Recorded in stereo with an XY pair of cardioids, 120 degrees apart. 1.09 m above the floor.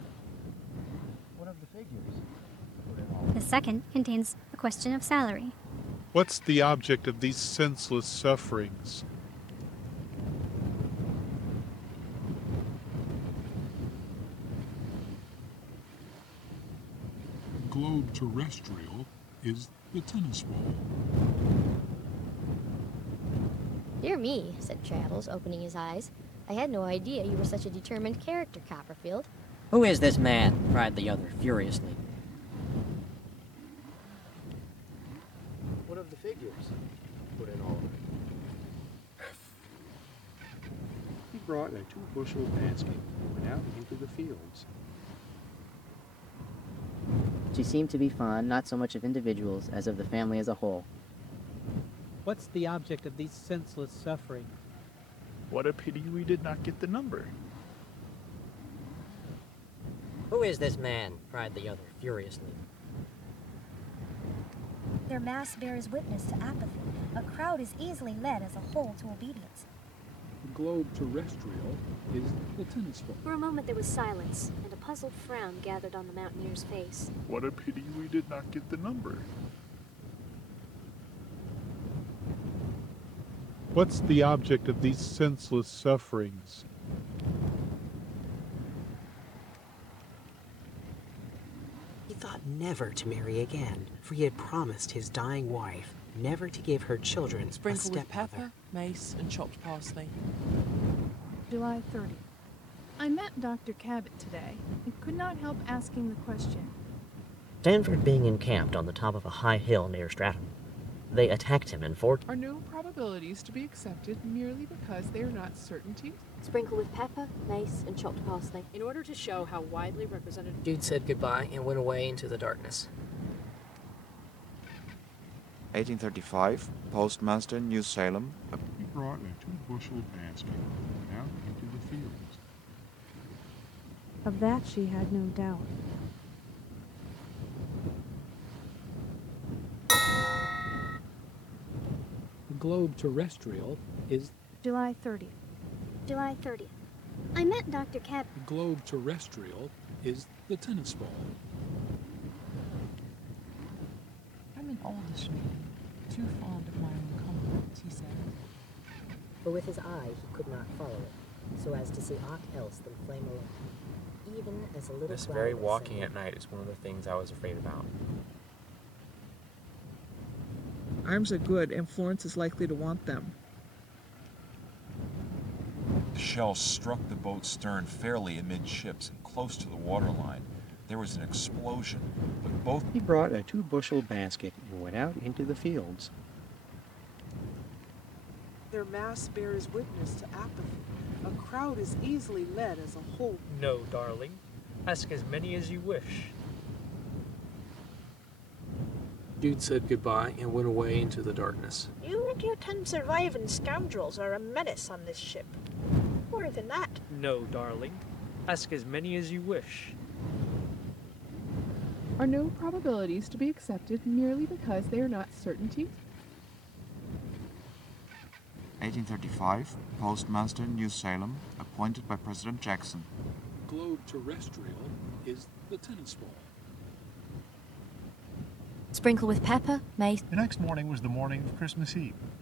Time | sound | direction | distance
1.4 | a man speaking | 60° left | ?
3.4 | a woman speaking | 20° right | ?
6.1 | a man speaking | 45° left | ?
17.6 | a man speaking | 60° left | ?
24.0 | a woman speaking | 30° right | ?
29.7 | a man speaking | 10° left | ?
35.9 | a man speaking | 50° left | ?
39.2 | whispering | 15° left | ?
41.3 | a man speaking | 35° left | ?
47.5 | a man speaking | 10° left | ?
52.3 | a man speaking | 30° left | ?
55.5 | a man speaking | 65° left | ?
60.3 | a man speaking | 45° left | ?
65.1 | a woman speaking | 30° right | ?
70.4 | a man speaking | 20° right | ?
73.2 | a woman speaking | 60° right | ?
77.3 | a man speaking | 20° left | ?
83.8 | a man speaking | 25° right | ?
92.1 | a woman speaking | 35° left | ?
97.5 | a woman speaking | 50° right | ?
101.5 | a woman speaking | straight ahead | ?
107.6 | a man speaking | 10° right | ?
112.3 | a woman speaking | 45° right | ?
116.4 | a woman speaking | 25° left | ?
118.7 | a woman speaking | 45° left | ?
120.7 | a man speaking | 30° left | ?
125.7 | a man speaking | 50° right | ?
128.8 | a man speaking | 30° left | ?
134.2 | a woman speaking | 50° left | ?
139.9 | a bell | straight ahead | ?
142.5 | a man speaking | 45° left | ?
144.6 | a woman speaking | 30° right | ?
146.1 | a woman speaking | 25° left | ?
148.3 | a man speaking | 60° right | ?
154.6 | a woman speaking | 20° right | ?
159.4 | a man speaking | 15° left | ?
165.1 | a man speaking | 40° right | ?
171.1 | a woman speaking | straight ahead | ?
176.2 | a man speaking | 15° right | ?
182.9 | a man speaking | 40° right | ?
188.7 | a woman speaking | 65° left | ?
193.5 | a woman speaking | 55° left | ?
199.4 | a man speaking | 35° right | ?
202.0 | a woman speaking | 30° left | ?
207.1 | a woman speaking | 55° left | ?
212.2 | a woman speaking | 10° right | ?
218.8 | a man speaking | 5° right | ?
223.6 | a man speaking | 60° right | ?
228.9 | a woman speaking | 20° right | ?
230.3 | a man speaking | 45° right | ?